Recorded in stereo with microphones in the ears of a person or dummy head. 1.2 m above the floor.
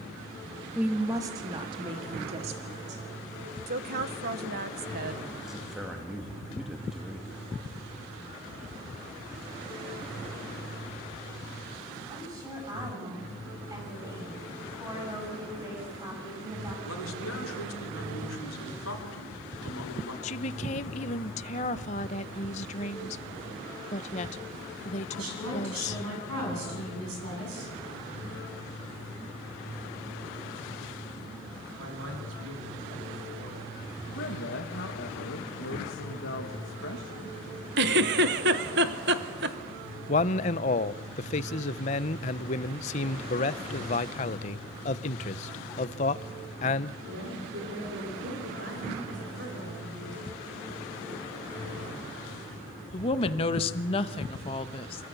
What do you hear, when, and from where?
0.8 s a woman speaking: 10° right (ahead or behind), 1.5 m; by 3.0 s 40° right (ahead or behind), 3 m
3.7 s a woman speaking: 50° right (ahead or behind), 0.9 m
5.4 s a man speaking: centre (ahead or behind), 2 m
12.1 s a woman speaking: 20° right (ahead or behind), 8.5 m
16.8 s a man speaking: 80° left, 3.5 m
20.2 s a woman speaking: 40° left (ahead or behind), 0.7 m
25.1 s a woman speaking: 85° right, 8.5 m
31.8 s a man speaking: 70° right (ahead or behind), 2.5 m
34.1 s a woman speaking: 55° left (ahead or behind), 1.1 m
37.8 s a giggle: 60° right (ahead or behind), 0.7 m
40.1 s a man speaking: 40° left (ahead or behind), 0.5 m
47.0 s a woman speaking: 65° right (ahead or behind), 3 m
52.9 s a woman speaking: 30° left (ahead or behind), 1.0 m